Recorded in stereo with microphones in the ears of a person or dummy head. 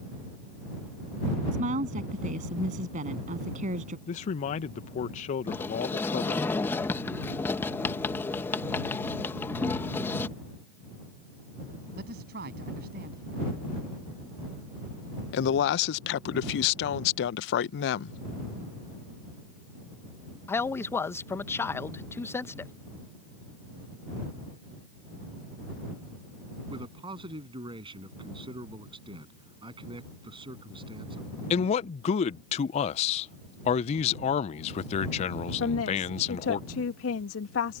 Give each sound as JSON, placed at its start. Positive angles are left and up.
{"t": 1.5, "sound": "a woman speaking", "side_deg": -45}
{"t": 4.1, "sound": "a man speaking", "side_deg": 40}
{"t": 5.5, "sound": "a sliding door", "side_deg": 15}
{"t": 11.9, "sound": "a man speaking", "side_deg": -60}
{"t": 15.3, "sound": "a woman speaking", "side_deg": 75}
{"t": 20.5, "sound": "a man speaking", "side_deg": 15}
{"t": 26.7, "sound": "a man speaking", "side_deg": -30}
{"t": 31.5, "sound": "a man speaking", "side_deg": 40}
{"t": 35.6, "sound": "a woman speaking", "side_deg": 75}